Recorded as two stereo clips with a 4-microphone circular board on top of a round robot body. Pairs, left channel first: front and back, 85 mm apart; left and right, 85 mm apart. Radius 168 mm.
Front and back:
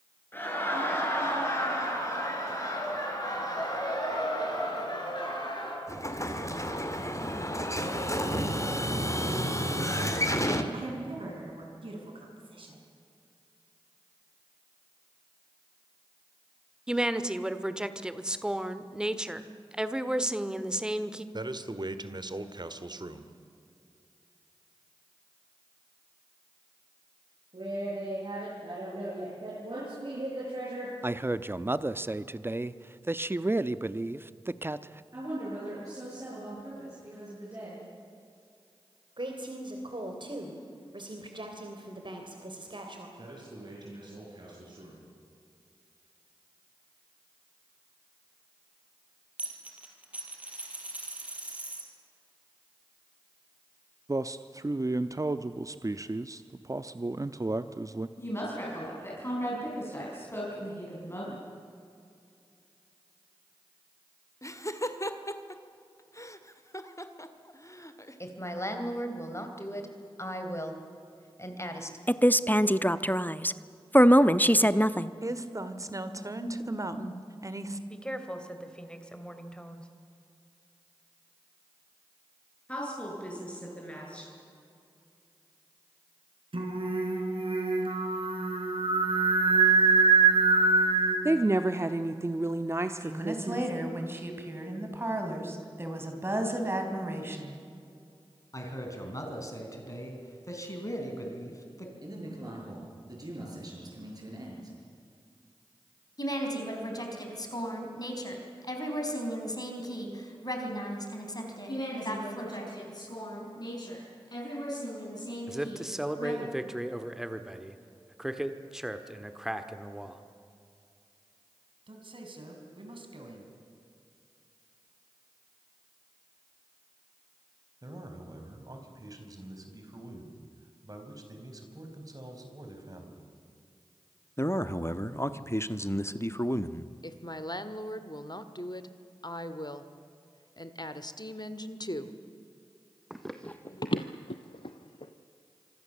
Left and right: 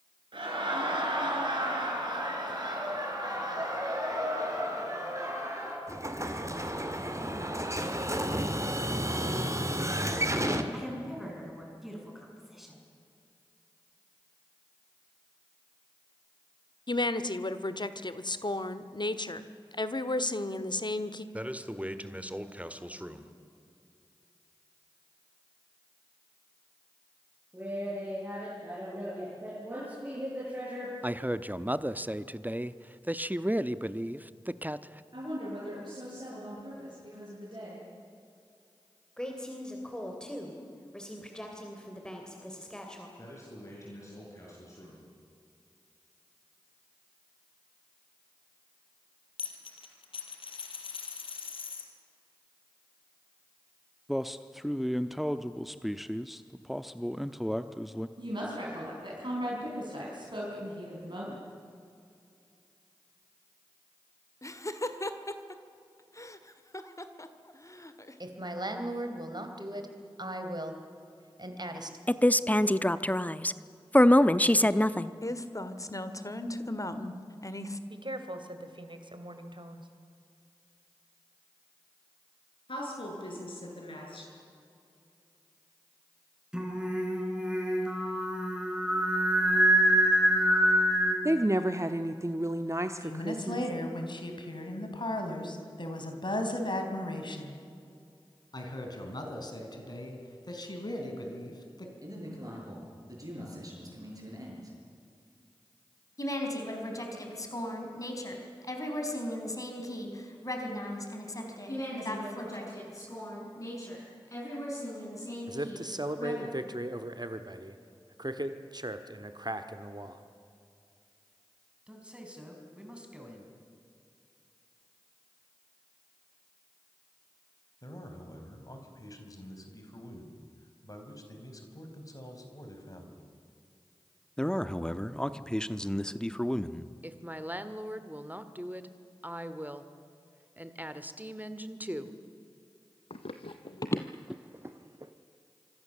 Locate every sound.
0.3 s laughter: 65° right, 7 m; by 5.8 s 35° right, 8 m
5.9 s an explosion: 45° right, 2 m
10.7 s a woman speaking: 175° right, 6.5 m
16.9 s a woman speaking: 100° left, 1.5 m
21.3 s a man speaking: 160° right, 1.8 m
27.5 s a woman speaking: 160° right, 9.5 m
31.0 s a man speaking: 145° right, 0.9 m
35.1 s a woman speaking: 130° right, 8.5 m
39.2 s a woman speaking: 170° left, 3 m
43.2 s a man speaking: 145° left, 6.5 m
49.4 s a dropped coin: 105° left, 4 m
54.1 s a man speaking: 175° right, 0.9 m
58.2 s a woman speaking: 60° right, 5.5 m
64.4 s laughter: 45° left, 2 m
68.2 s a woman speaking: 55° right, 3 m
72.1 s a woman speaking: 40° left, 1.0 m
75.2 s a woman speaking: 135° left, 1.9 m
77.9 s a woman speaking: 80° right, 3 m
82.7 s a woman speaking: 75° left, 8 m
86.5 s singing: 170° right, 4 m
91.2 s a woman speaking: 130° right, 1.0 m
93.0 s a woman speaking: 115° left, 3.5 m
98.5 s a man speaking: 50° left, 4.5 m
102.0 s a man speaking: 135° right, 8 m
106.2 s a woman speaking: 40° left, 4 m
111.7 s a woman speaking: 40° left, 6.5 m
115.5 s a man speaking: 95° right, 1.5 m
121.9 s a man speaking: 165° right, 4 m
127.8 s a man speaking: 135° left, 4 m
134.4 s a man speaking: 15° left, 1.2 m
137.0 s a woman speaking: 25° right, 1.7 m
143.1 s running footsteps: 90° left, 1.4 m; by 145.1 s 40° right, 1.8 m